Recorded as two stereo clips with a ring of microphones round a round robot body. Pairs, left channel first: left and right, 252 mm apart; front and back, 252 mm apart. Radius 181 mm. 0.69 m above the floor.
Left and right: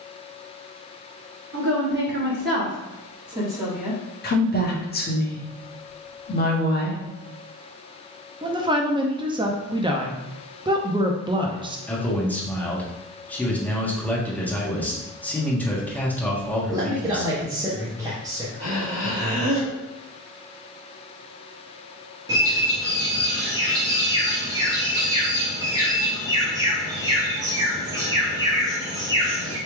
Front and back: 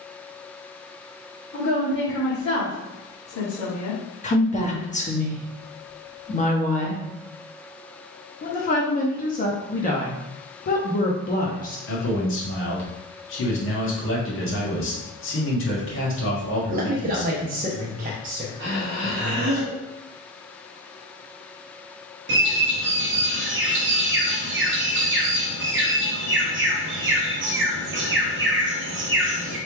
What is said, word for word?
I'll go and thank her myself, said Sylvia. Come back to me, my wife. When the final minute is up, we die. But we're blessed. Ethelwyn smiled. She was now as collected as I was, seeming to have cast off all her weakness. Let me put on my considering cap, sir.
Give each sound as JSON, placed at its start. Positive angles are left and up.
{"t": 1.5, "sound": "a woman speaking", "azimuth_deg": -60, "distance_m": 1.5}
{"t": 4.2, "sound": "a woman speaking", "azimuth_deg": 55, "distance_m": 1.3}
{"t": 8.4, "sound": "a woman speaking", "azimuth_deg": -30, "distance_m": 0.7}
{"t": 11.9, "sound": "a man speaking", "azimuth_deg": 10, "distance_m": 1.6}
{"t": 16.7, "sound": "a man speaking", "azimuth_deg": -155, "distance_m": 0.6}
{"t": 18.6, "sound": "breathing", "azimuth_deg": -155, "distance_m": 1.4}
{"t": 22.3, "sound": "a bird", "azimuth_deg": -165, "distance_m": 0.7}